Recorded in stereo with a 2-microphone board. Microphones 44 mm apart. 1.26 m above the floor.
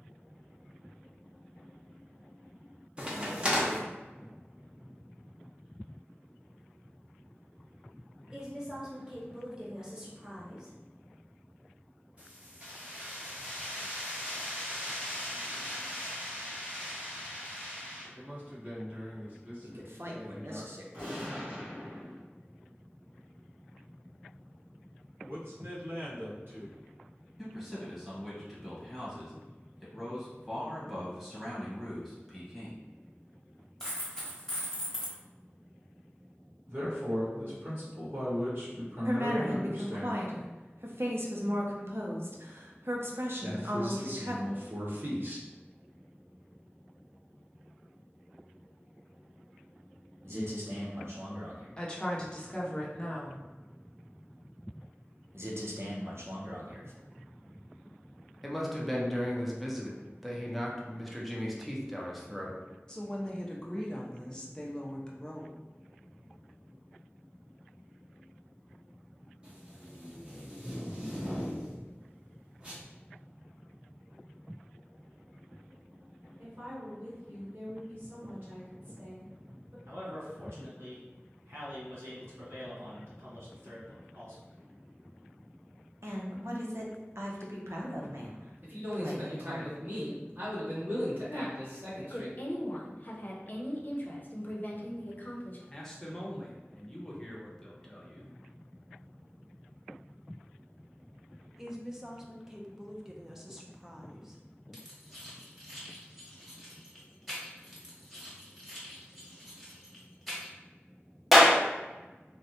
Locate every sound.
3.0 s a crack: 25° right (ahead or behind), 0.7 m
8.3 s a woman speaking: 10° right (ahead or behind), 1.0 m
12.2 s keys jangling: 30° right (ahead or behind), 1.2 m
18.1 s a man speaking: 40° right (ahead or behind), 1.4 m
19.6 s a man speaking: 65° right (ahead or behind), 0.7 m
20.9 s a gunshot: 50° right (ahead or behind), 1.6 m
25.3 s a man speaking: 60° right (ahead or behind), 1.4 m
27.4 s a man speaking: 5° right (ahead or behind), 1.3 m
33.8 s a dropped coin: 10° left (ahead or behind), 1.0 m
36.7 s a man speaking: 50° right (ahead or behind), 1.7 m
39.0 s a woman speaking: 65° right (ahead or behind), 0.5 m
43.4 s a man speaking: 50° right (ahead or behind), 0.8 m
50.2 s a man speaking: 75° right (ahead or behind), 1.0 m
51.8 s a woman speaking: 20° left (ahead or behind), 0.7 m
55.3 s a man speaking: 75° right (ahead or behind), 0.6 m
58.4 s a man speaking: centre (ahead or behind), 0.6 m
62.9 s a woman speaking: 15° left (ahead or behind), 0.6 m
69.4 s tape being pulled: 25° right (ahead or behind), 0.9 m
76.4 s a woman speaking: 50° right (ahead or behind), 1.8 m
79.9 s a man speaking: 70° right (ahead or behind), 1.4 m
86.0 s a woman speaking: 85° right, 0.7 m
88.6 s a man speaking: 45° right (ahead or behind), 1.1 m
91.3 s a woman speaking: 45° left (ahead or behind), 0.6 m
95.7 s a man speaking: 10° left (ahead or behind), 0.7 m
101.6 s a woman speaking: 10° right (ahead or behind), 0.5 m
104.7 s keys jangling: centre (ahead or behind), 1.1 m
111.3 s a clap: 5° right (ahead or behind), 0.5 m